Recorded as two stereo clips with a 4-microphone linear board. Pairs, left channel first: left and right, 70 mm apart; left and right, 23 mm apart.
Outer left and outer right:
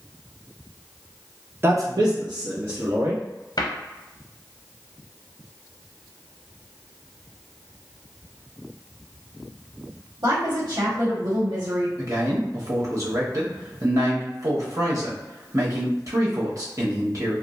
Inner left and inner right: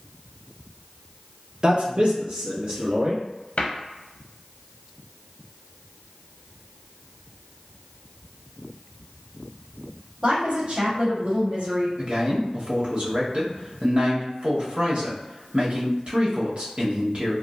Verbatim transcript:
That's business, said Mister Lorry. Life is a chaplet of little misery. Again, a fort was erected and named Fort Fraser, making three forts in the interior.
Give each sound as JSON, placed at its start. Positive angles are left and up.
{"t": 1.6, "sound": "a man speaking", "side_deg": -35, "distance_m": 0.6}
{"t": 3.6, "sound": "a cupboard door", "side_deg": 60, "distance_m": 0.6}
{"t": 10.2, "sound": "a woman speaking", "side_deg": -75, "distance_m": 1.4}
{"t": 12.0, "sound": "a man speaking", "side_deg": -50, "distance_m": 1.0}